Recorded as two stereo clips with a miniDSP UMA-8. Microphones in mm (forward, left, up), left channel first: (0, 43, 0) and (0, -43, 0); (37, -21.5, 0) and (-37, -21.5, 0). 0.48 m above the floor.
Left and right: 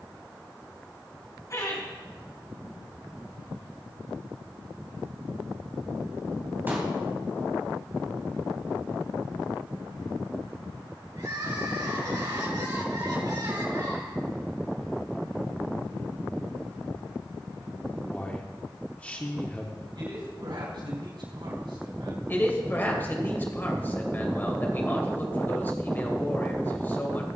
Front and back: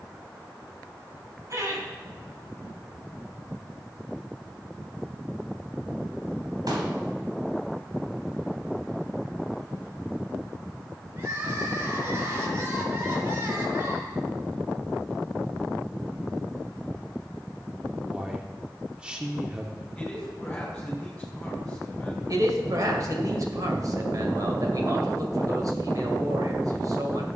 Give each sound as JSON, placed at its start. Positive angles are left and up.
{"t": 1.5, "sound": "laughter", "azimuth_deg": 140, "distance_m": 4.0}
{"t": 6.7, "sound": "a pop", "azimuth_deg": -155, "distance_m": 2.5}
{"t": 11.2, "sound": "crying", "azimuth_deg": -125, "distance_m": 4.5}
{"t": 18.1, "sound": "a man speaking", "azimuth_deg": 130, "distance_m": 0.8}
{"t": 19.9, "sound": "a man speaking", "azimuth_deg": -80, "distance_m": 4.0}
{"t": 22.3, "sound": "a man speaking", "azimuth_deg": 155, "distance_m": 2.0}